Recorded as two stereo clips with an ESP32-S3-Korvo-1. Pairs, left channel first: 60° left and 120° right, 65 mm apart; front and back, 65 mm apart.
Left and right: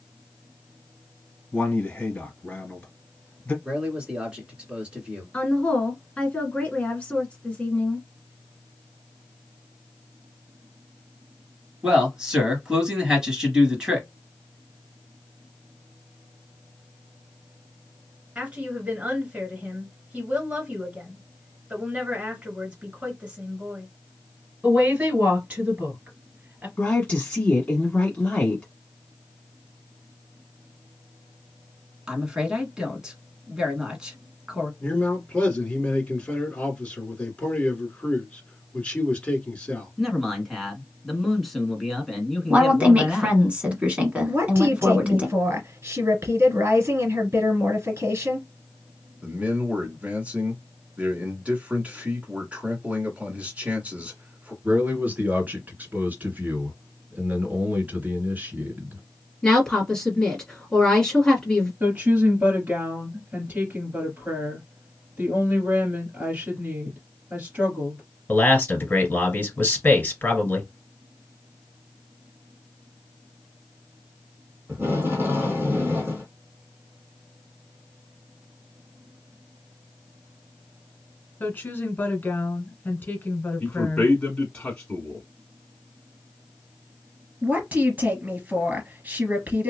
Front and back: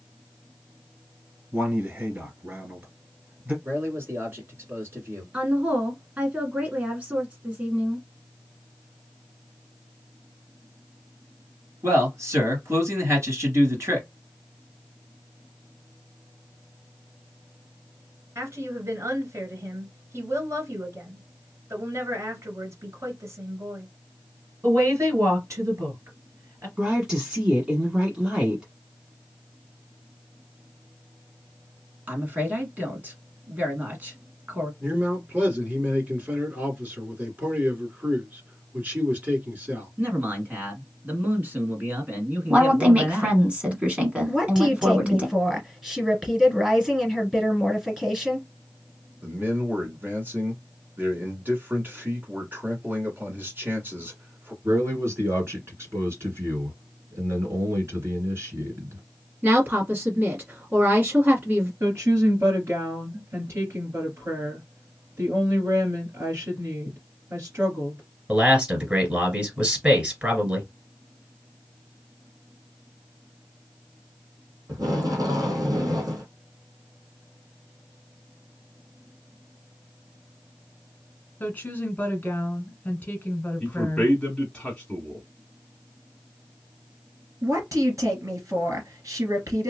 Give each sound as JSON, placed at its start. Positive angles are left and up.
{"t": 1.5, "sound": "a man speaking", "azimuth_deg": 125, "distance_m": 1.9}
{"t": 3.6, "sound": "a man speaking", "azimuth_deg": 180, "distance_m": 1.9}
{"t": 5.3, "sound": "a woman speaking", "azimuth_deg": 120, "distance_m": 1.3}
{"t": 11.8, "sound": "a man speaking", "azimuth_deg": 170, "distance_m": 2.0}
{"t": 18.4, "sound": "a woman speaking", "azimuth_deg": 180, "distance_m": 2.0}
{"t": 24.6, "sound": "a woman speaking", "azimuth_deg": -175, "distance_m": 2.0}
{"t": 26.8, "sound": "a woman speaking", "azimuth_deg": 110, "distance_m": 1.3}
{"t": 32.1, "sound": "a woman speaking", "azimuth_deg": 180, "distance_m": 1.3}
{"t": 34.8, "sound": "a man speaking", "azimuth_deg": 125, "distance_m": 1.5}
{"t": 40.0, "sound": "a man speaking", "azimuth_deg": 150, "distance_m": 1.3}
{"t": 42.5, "sound": "a woman speaking", "azimuth_deg": -145, "distance_m": 1.2}
{"t": 44.3, "sound": "a woman speaking", "azimuth_deg": -100, "distance_m": 1.8}
{"t": 49.2, "sound": "a man speaking", "azimuth_deg": -170, "distance_m": 1.5}
{"t": 54.6, "sound": "a man speaking", "azimuth_deg": -170, "distance_m": 2.5}
{"t": 59.4, "sound": "a woman speaking", "azimuth_deg": 135, "distance_m": 1.5}
{"t": 61.8, "sound": "a woman speaking", "azimuth_deg": -165, "distance_m": 1.8}
{"t": 68.3, "sound": "a man speaking", "azimuth_deg": 115, "distance_m": 1.9}
{"t": 74.7, "sound": "tape being pulled", "azimuth_deg": -175, "distance_m": 1.8}
{"t": 81.4, "sound": "a woman speaking", "azimuth_deg": 35, "distance_m": 1.4}
{"t": 83.6, "sound": "a man speaking", "azimuth_deg": 40, "distance_m": 1.0}
{"t": 87.4, "sound": "a woman speaking", "azimuth_deg": -175, "distance_m": 2.0}